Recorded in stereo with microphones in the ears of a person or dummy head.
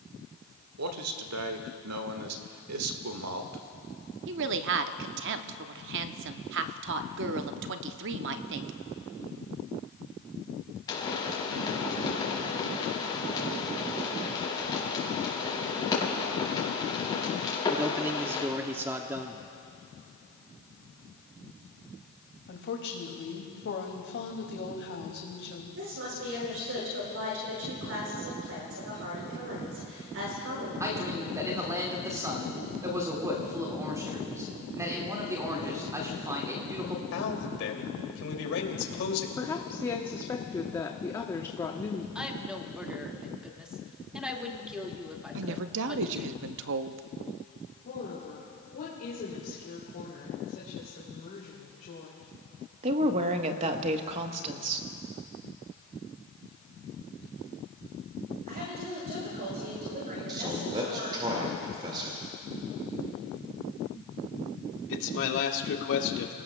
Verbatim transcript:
What is today known as Esquimalt. He really had a contempt for what a handsome, half-taught girl of twenty-three might think. And opening his door, he saw Dung. Unfortunately, for I'm fond of the old house in which I... This must be understood to apply to the two classes of plants in the heart of the pines, as follows. I dreamed that in the land of the sun, there was a wood full of orange trees, and that in one of the oranges I should find a beautiful... Al, then, can we be right in supposing? Perhaps he had suspected that the others brought news. I'm no murderer, thank goodness, and I wouldn't kill you if I could. I never doubted you had been told. Moreover, what is an obscure corner in such a submersion of joy? They were wearing it that day to Constance. I have a little difficulty in delivering... So let's try it, Professor. It's my last request of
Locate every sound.
0.8 s a man speaking: 80° right, 1.6 m
4.3 s a woman speaking: 55° right (ahead or behind), 0.7 m
10.9 s a pop: 20° left (ahead or behind), 4.5 m
17.7 s a man speaking: 15° right (ahead or behind), 0.5 m
22.5 s a woman speaking: 65° left (ahead or behind), 2.5 m
25.8 s a woman speaking: 55° right (ahead or behind), 5.5 m
30.8 s a man speaking: 10° right (ahead or behind), 2 m
37.1 s a man speaking: 65° left (ahead or behind), 2.5 m
39.4 s a woman speaking: 15° left (ahead or behind), 0.8 m
42.1 s a woman speaking: 10° right (ahead or behind), 1.9 m
45.4 s a woman speaking: 75° right (ahead or behind), 0.7 m
47.8 s a woman speaking: 50° left (ahead or behind), 2.5 m
52.8 s a woman speaking: 40° right (ahead or behind), 1.0 m
58.5 s a woman speaking: 35° right (ahead or behind), 6 m
60.3 s a man speaking: 30° right (ahead or behind), 1.9 m
64.9 s a man speaking: 60° left (ahead or behind), 1.5 m